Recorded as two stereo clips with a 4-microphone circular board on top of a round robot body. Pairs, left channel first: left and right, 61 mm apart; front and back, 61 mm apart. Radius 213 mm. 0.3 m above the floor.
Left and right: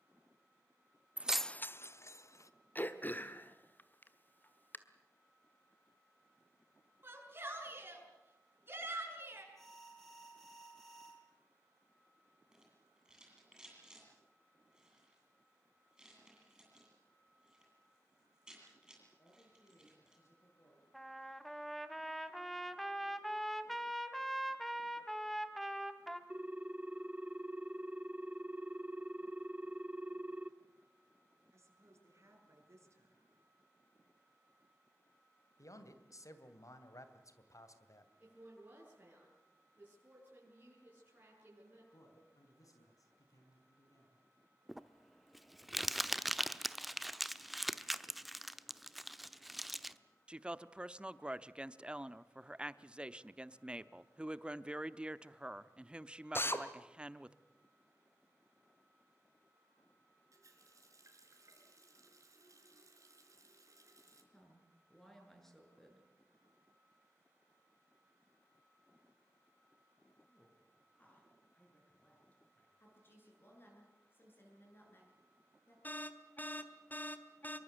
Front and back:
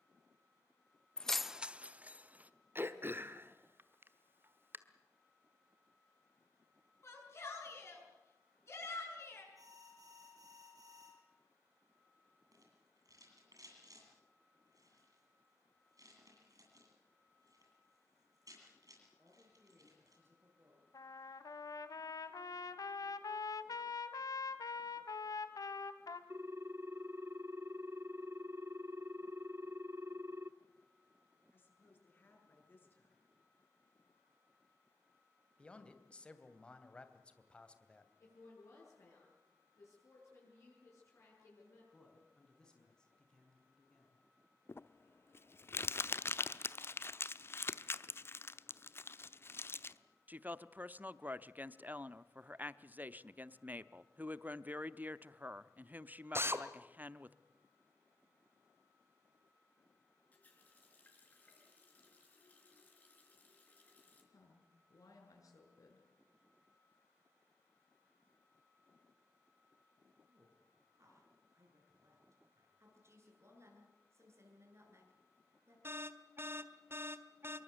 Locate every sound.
1.2 s keys jangling: 60° right, 0.6 m; by 2.5 s 120° left, 1.4 m
2.8 s throat clearing: 140° left, 1.7 m
7.0 s a shout: 40° right, 8 m
9.6 s an alarm: 175° left, 10 m
12.5 s a rattle: 170° right, 9 m
19.2 s a woman speaking: 130° left, 8 m
20.9 s a trumpet: 5° left, 1.5 m
26.3 s a ringtone: 150° right, 1.1 m
31.5 s a woman speaking: 50° right, 7 m
35.6 s a man speaking: 70° left, 2.5 m
38.2 s a woman speaking: 30° right, 7 m
41.9 s a man speaking: 75° left, 6 m
44.7 s crumpling: straight ahead, 1.2 m
50.3 s a woman speaking: 150° right, 1.1 m
56.4 s a drill: 135° left, 1.7 m
60.3 s a running tap: 60° right, 4.5 m
64.3 s a woman speaking: 5° left, 7 m
70.3 s a woman speaking: 155° left, 8 m
72.8 s a woman speaking: 140° left, 9 m
75.8 s an alarm: 145° left, 1.9 m